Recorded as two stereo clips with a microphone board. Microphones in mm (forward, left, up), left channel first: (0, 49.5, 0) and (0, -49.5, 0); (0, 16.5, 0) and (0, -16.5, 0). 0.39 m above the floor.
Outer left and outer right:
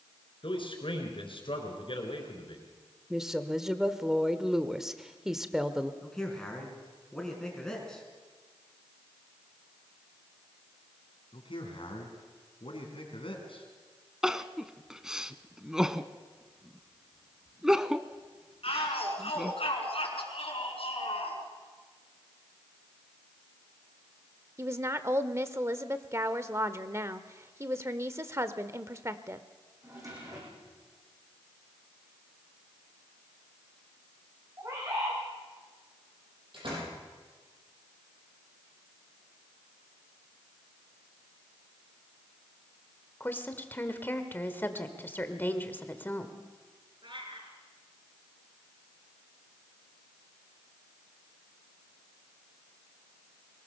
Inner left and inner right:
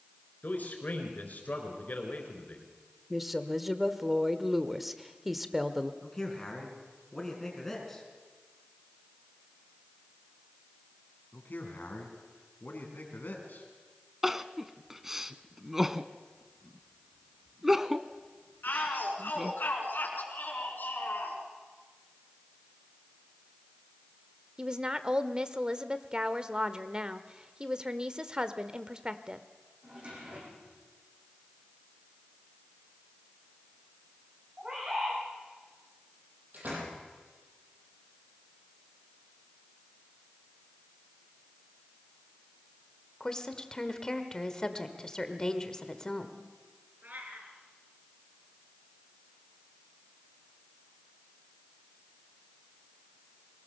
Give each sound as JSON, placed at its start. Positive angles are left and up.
{"t": 0.4, "sound": "a man speaking", "side_deg": 60, "distance_m": 4.0}
{"t": 3.1, "sound": "a woman speaking", "side_deg": -5, "distance_m": 1.1}
{"t": 6.0, "sound": "a man speaking", "side_deg": 5, "distance_m": 5.5}
{"t": 11.3, "sound": "a man speaking", "side_deg": 65, "distance_m": 4.5}
{"t": 14.2, "sound": "crying", "side_deg": -5, "distance_m": 0.7}
{"t": 18.6, "sound": "a shout", "side_deg": 75, "distance_m": 5.0}
{"t": 24.6, "sound": "a woman speaking", "side_deg": -30, "distance_m": 0.9}
{"t": 29.8, "sound": "a drawer", "side_deg": -35, "distance_m": 9.0}
{"t": 34.6, "sound": "a bird", "side_deg": -35, "distance_m": 7.0}
{"t": 36.5, "sound": "a door slam", "side_deg": -60, "distance_m": 9.0}
{"t": 43.2, "sound": "a woman speaking", "side_deg": 20, "distance_m": 1.6}
{"t": 47.0, "sound": "a cat meowing", "side_deg": -55, "distance_m": 3.0}